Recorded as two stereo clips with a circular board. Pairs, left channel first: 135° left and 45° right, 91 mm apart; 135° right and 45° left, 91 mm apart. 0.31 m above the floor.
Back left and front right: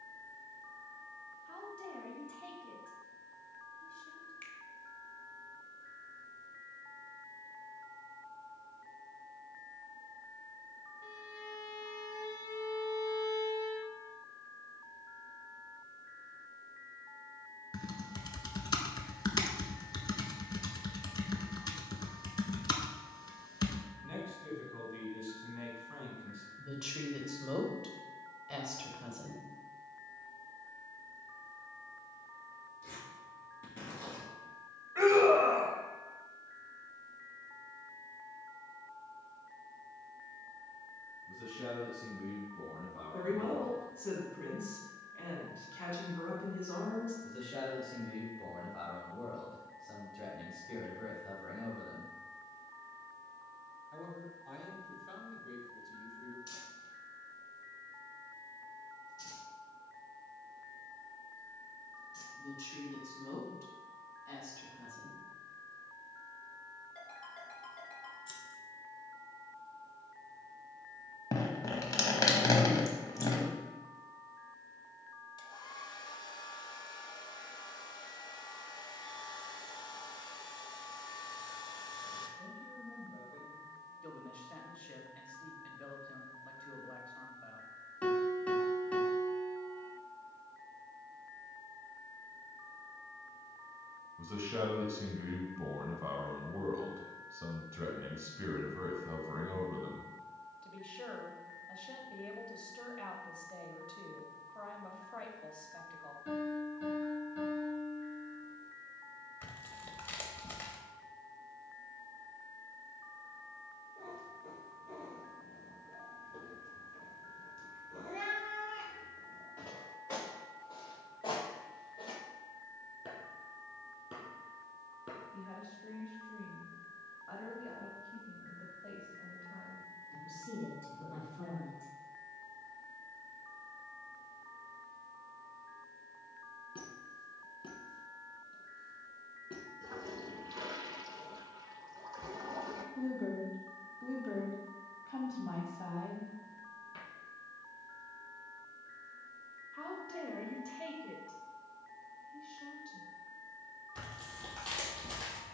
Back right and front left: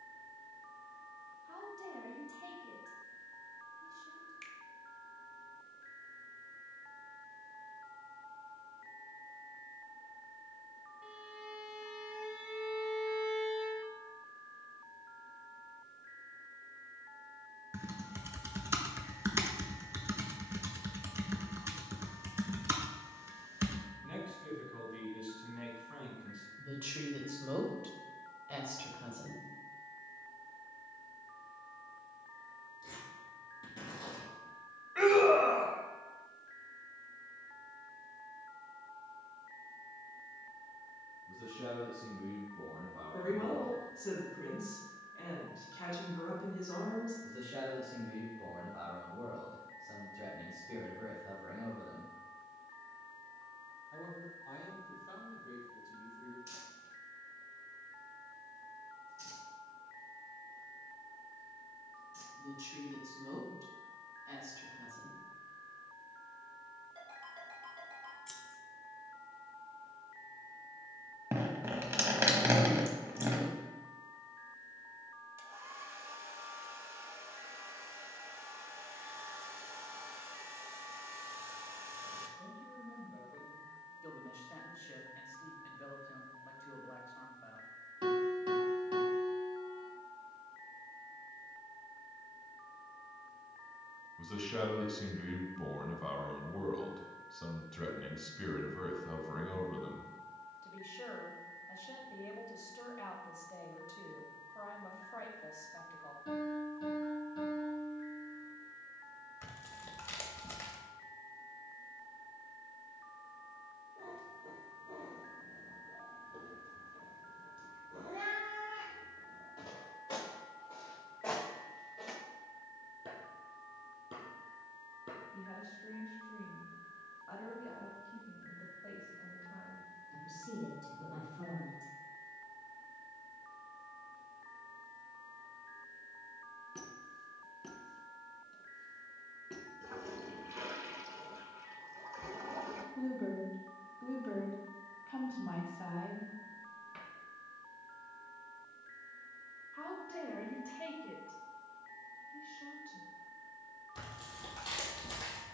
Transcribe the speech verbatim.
How dare you take it? He shouted. Next difficulty is to make Frank cons- The tree that smoked? Asked her cousin. With a shadow that seemed to be born of our Very well, world. Said the prince, and catching her up in his arms. With a shadow that seemed to be born of our own world, some threatening spirit of earth hovering over them. However, I am profoundly grateful to you for your... The tree that smoked? Asked her cousin. Don't you remember when Gilgamesh sat in the ship and sleep enveloped him like to a black storm cloud? Was a shadow that seemed to be born of our own world, some threatening spirit of earth hovering over them. To be sure, I shan't be able to stir out this day or two, for I am a frightful spectacle. He had a strange dream, utterly out of keeping with the place and the time. I proceeded to put my foot on it. Bluebird, Bluebird, come to my side. How dare you take it? He shouted.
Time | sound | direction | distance
1.4 | a woman speaking | 65° left | 1.8 m
4.4 | a finger snap | 160° left | 0.9 m
11.0 | a violin | 120° left | 0.8 m
17.7 | typing on a keyboard | 100° left | 0.6 m
24.0 | a man speaking | 5° right | 1.5 m
26.6 | a woman speaking | 25° left | 1.3 m
32.8 | tearing paper | 160° right | 3 m
35.0 | a scream | 25° right | 1.0 m
41.3 | a man speaking | 45° left | 3 m
43.1 | a woman speaking | 165° right | 2 m
47.2 | a man speaking | 50° left | 1.4 m
53.9 | a man speaking | 140° right | 1.5 m
56.5 | crumpling | 100° left | 1.4 m
62.4 | a woman speaking | 85° left | 2.5 m
67.0 | a ringtone | 60° left | 2 m
68.3 | scissors | 140° left | 1.0 m
71.3 | dripping | 100° left | 0.9 m
75.4 | a hair dryer | 105° left | 0.7 m
82.4 | a man speaking | 90° left | 2.5 m
84.0 | a man speaking | 165° right | 1.2 m
88.0 | a piano | 60° left | 0.8 m
94.2 | a man speaking | 55° right | 1.1 m
100.6 | a woman speaking | 155° right | 1.2 m
106.2 | a piano | 120° right | 2.5 m
109.4 | tearing paper | 175° right | 0.8 m
114.0 | a cat meowing | 55° left | 3 m
119.6 | footsteps | 155° right | 1.9 m
123.0 | chopping | 35° left | 3 m
125.3 | a woman speaking | 165° right | 1.2 m
130.1 | a woman speaking | 75° left | 3 m
136.8 | a squeak | 140° left | 1.3 m
139.8 | a toilet flushing | 5° right | 0.6 m
142.9 | a woman speaking | 170° left | 1.5 m
146.9 | a cupboard door | 130° left | 1.5 m
149.7 | a woman speaking | 165° right | 0.9 m
153.9 | tearing paper | 150° right | 2.5 m